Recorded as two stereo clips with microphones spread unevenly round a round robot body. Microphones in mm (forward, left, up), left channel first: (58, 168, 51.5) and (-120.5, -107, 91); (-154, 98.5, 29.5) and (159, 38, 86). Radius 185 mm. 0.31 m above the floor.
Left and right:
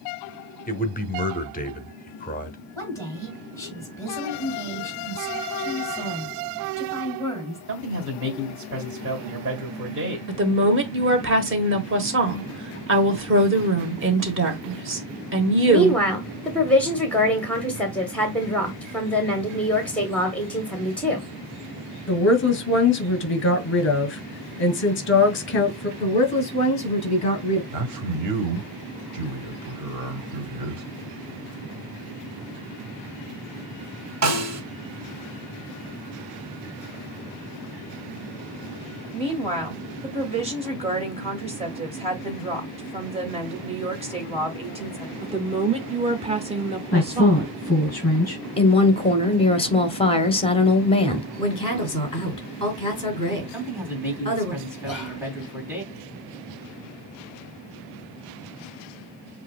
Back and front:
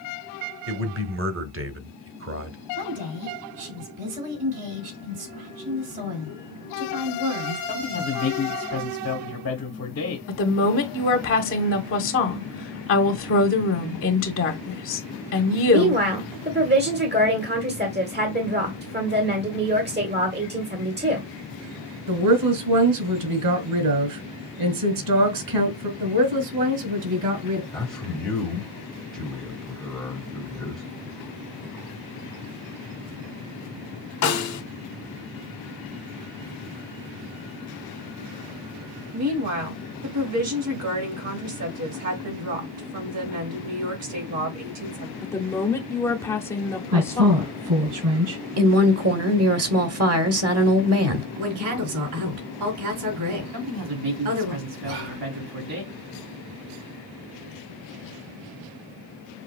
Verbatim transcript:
It would be murder, David, he cried. One day, she was busily engaged in searching the soil to find worms. Something has been making its presence felt in your bedroom for days. At the moment you are passing the poisson, I will throw the room into darkness. And you... Meanwhile, the provisions regarding contraceptives had been dropped from the amended New York State Law of eighteen seventy-two. The worthless ones were to be got rid of. And since dogs count for... The worthless ones were to be got rid of. Not from you, Julia put her arm through his. Meanwhile, the provisions regarding contraceptives had been dropped from the amended New York State Law of eighteen seventy. At the moment you are passing the poisson, foolish wench. In one corner, near a small fire, sat an old man. When candles are out, all cats are gray. Something has been making its presence felt in your bedroom for days.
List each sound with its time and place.
0.7 s a man speaking: 25° left, 1.1 m
2.8 s a woman speaking: 25° right, 4.5 m
7.7 s a man speaking: 170° right, 2 m
10.3 s a woman speaking: 175° right, 1.6 m
15.7 s a woman speaking: straight ahead, 1.5 m
22.1 s a woman speaking: 10° left, 2.0 m
26.0 s a woman speaking: 15° right, 3.5 m
27.7 s a man speaking: 105° right, 1.8 m
34.2 s a snare drum: 165° right, 2.0 m
39.1 s a woman speaking: 50° right, 2 m
45.2 s a woman speaking: straight behind, 1.0 m
46.9 s a woman speaking: straight ahead, 3 m
48.6 s a woman speaking: 5° left, 1.3 m
51.4 s a woman speaking: 15° right, 4.5 m
53.5 s a man speaking: 40° right, 2.5 m
54.8 s whispering: 35° right, 3.5 m